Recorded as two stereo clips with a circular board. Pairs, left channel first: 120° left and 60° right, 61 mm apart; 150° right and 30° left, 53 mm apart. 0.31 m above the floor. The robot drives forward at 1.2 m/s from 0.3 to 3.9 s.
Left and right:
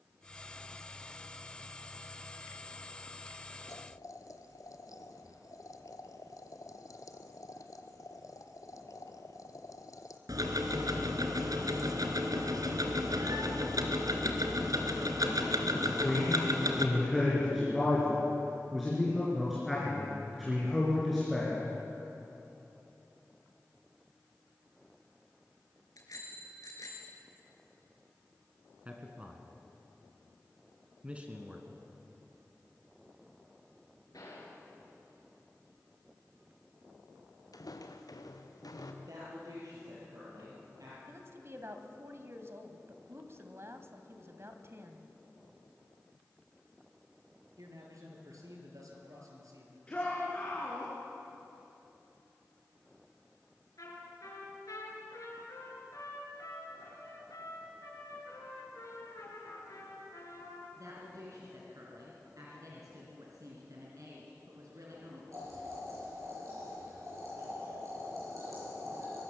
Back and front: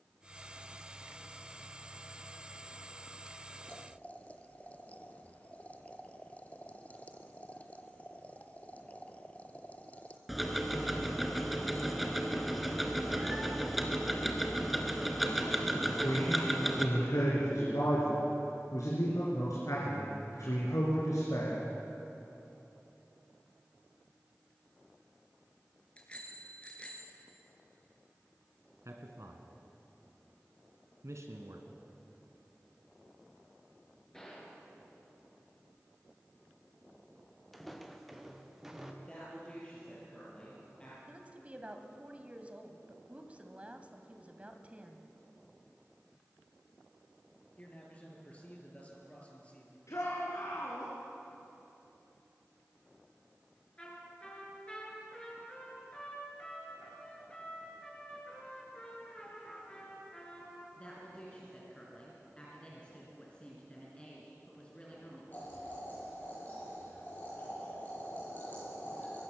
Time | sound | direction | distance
3.7 | boiling | 140° left | 1.1 m
10.3 | ticking | 60° right | 2 m
15.9 | a man speaking | 150° right | 4.5 m
26.0 | a bicycle bell | 140° left | 3.5 m
28.9 | a man speaking | 10° left | 2.5 m
34.1 | a gunshot | 130° left | 5.5 m
37.5 | footsteps | 120° left | 2.5 m
39.0 | a woman speaking | 80° right | 6 m
41.1 | a woman speaking | 30° right | 2.0 m
47.6 | a man speaking | 85° right | 5 m
49.9 | a shout | 170° right | 4 m
53.8 | a trumpet | 140° left | 6 m
60.8 | a woman speaking | 80° right | 4 m
65.3 | boiling | 95° right | 10 m